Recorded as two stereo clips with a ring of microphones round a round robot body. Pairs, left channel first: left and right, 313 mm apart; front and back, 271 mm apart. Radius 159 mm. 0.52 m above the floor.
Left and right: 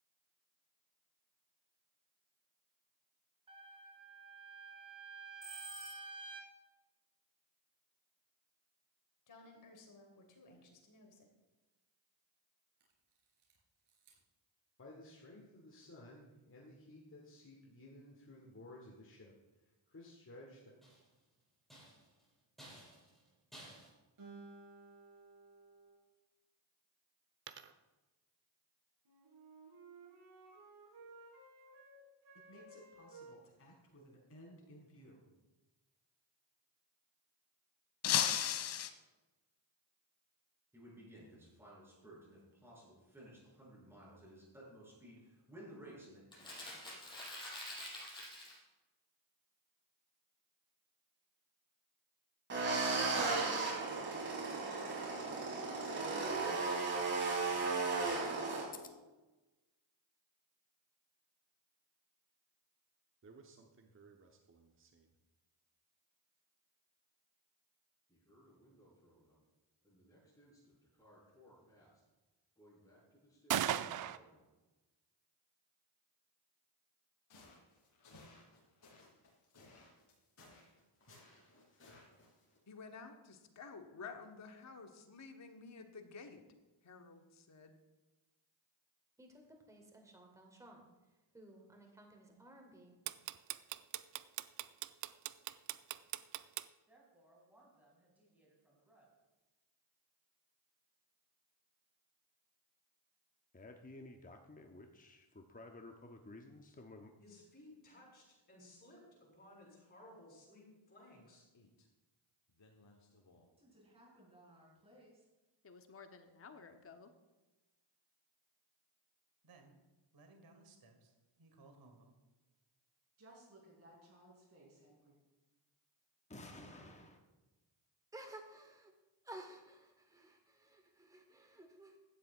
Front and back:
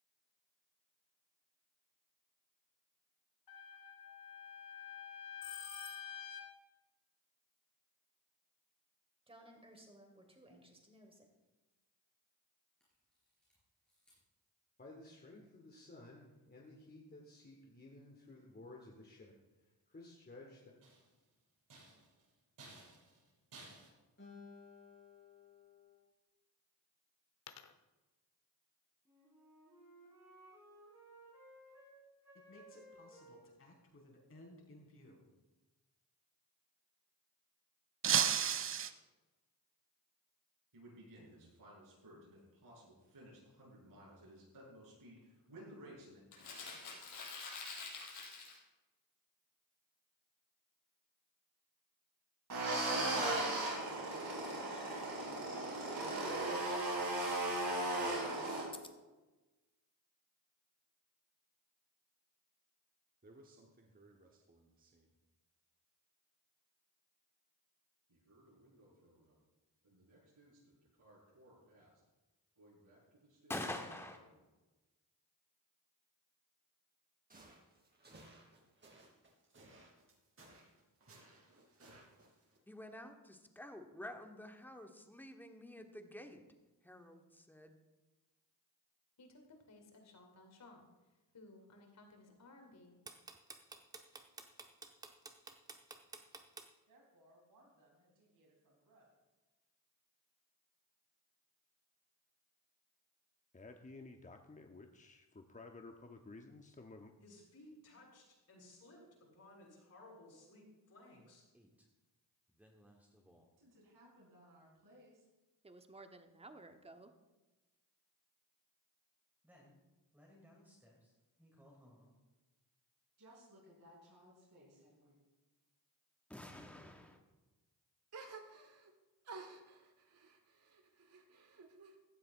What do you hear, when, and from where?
3.5 s a trumpet: 15° right, 1.5 m
5.4 s a bell: 20° left, 8 m
9.3 s a woman speaking: 110° left, 3 m
12.8 s a camera shutter: 85° right, 4 m
14.8 s a man speaking: 50° left, 1.9 m
20.8 s a rattle: straight behind, 8.5 m
24.2 s a guitar: 60° right, 6.5 m
27.5 s a dropped coin: 35° right, 0.8 m
29.1 s a flute: 100° right, 4.5 m
32.4 s a man speaking: 40° left, 4.5 m
38.0 s breaking glass: 135° left, 0.8 m
40.7 s a man speaking: 175° right, 6.5 m
46.3 s crumpling: 15° left, 4.5 m
52.5 s a drill: 145° right, 5 m
58.7 s scissors: 55° left, 1.0 m
63.2 s a man speaking: 130° right, 1.1 m
68.1 s a man speaking: 170° left, 7.5 m
73.5 s a gunshot: 80° right, 0.6 m
77.3 s footsteps: 120° left, 4.5 m; by 82.6 s 145° left, 6.5 m
82.7 s a woman speaking: 80° left, 1.4 m
89.2 s a woman speaking: 10° right, 2.5 m
93.1 s ticking: 105° right, 0.5 m
96.9 s a woman speaking: 175° right, 4.5 m
103.5 s a man speaking: 45° left, 0.9 m
107.2 s a woman speaking: 30° left, 6.5 m
111.5 s a man speaking: 95° left, 1.5 m
113.6 s a woman speaking: 165° right, 5.5 m
115.6 s a woman speaking: 120° left, 1.1 m
119.4 s a man speaking: 95° right, 2.5 m
123.2 s a woman speaking: 140° right, 6.5 m
126.3 s an explosion: 80° left, 1.3 m
128.1 s a gasp: 170° right, 1.4 m